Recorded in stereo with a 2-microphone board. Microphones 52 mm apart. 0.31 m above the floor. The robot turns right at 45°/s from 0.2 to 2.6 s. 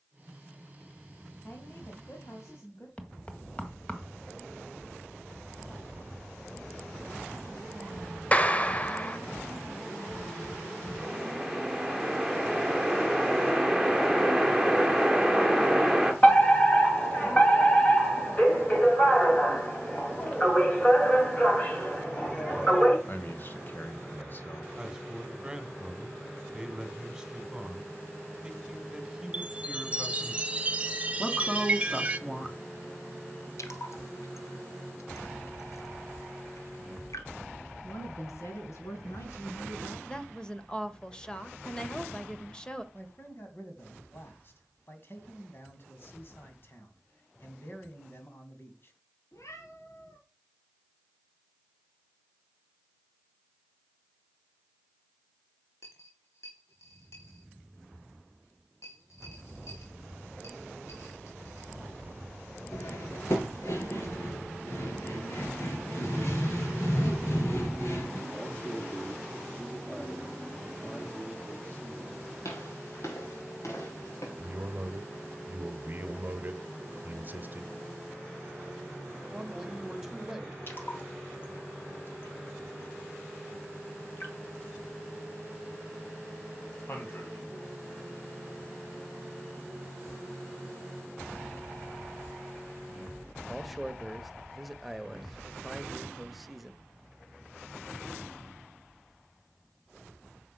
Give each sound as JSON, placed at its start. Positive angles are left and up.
{"t": 1.4, "sound": "a woman speaking", "azimuth_deg": 55, "distance_m": 2.5}
{"t": 3.0, "sound": "knocking", "side_deg": 25, "distance_m": 1.7}
{"t": 8.3, "sound": "a clap", "side_deg": 30, "distance_m": 0.7}
{"t": 11.0, "sound": "a whoosh", "side_deg": 0, "distance_m": 2.0}
{"t": 16.2, "sound": "a fire alarm", "side_deg": 25, "distance_m": 3.0}
{"t": 23.1, "sound": "a man speaking", "side_deg": 40, "distance_m": 1.2}
{"t": 24.8, "sound": "a man speaking", "side_deg": -10, "distance_m": 2.0}
{"t": 29.3, "sound": "a chime", "side_deg": -25, "distance_m": 0.8}
{"t": 31.2, "sound": "a woman speaking", "side_deg": 15, "distance_m": 2.5}
{"t": 33.6, "sound": "a splash", "side_deg": 75, "distance_m": 1.6}
{"t": 37.8, "sound": "a woman speaking", "side_deg": 65, "distance_m": 3.5}
{"t": 40.1, "sound": "a woman speaking", "side_deg": 20, "distance_m": 1.0}
{"t": 42.9, "sound": "a man speaking", "side_deg": 50, "distance_m": 2.5}
{"t": 49.3, "sound": "a cat meowing", "side_deg": 80, "distance_m": 2.5}
{"t": 55.8, "sound": "a dropped coin", "side_deg": 65, "distance_m": 3.0}
{"t": 62.7, "sound": "cutlery clinking", "side_deg": 60, "distance_m": 4.0}
{"t": 68.3, "sound": "a man speaking", "side_deg": 25, "distance_m": 6.0}
{"t": 72.5, "sound": "footsteps", "side_deg": 65, "distance_m": 4.0}
{"t": 74.4, "sound": "a man speaking", "side_deg": -35, "distance_m": 1.0}
{"t": 79.3, "sound": "a woman speaking", "side_deg": -5, "distance_m": 2.5}
{"t": 80.7, "sound": "a splash", "side_deg": 45, "distance_m": 3.0}
{"t": 86.9, "sound": "a man speaking", "side_deg": 50, "distance_m": 2.0}
{"t": 93.5, "sound": "a man speaking", "side_deg": 0, "distance_m": 0.9}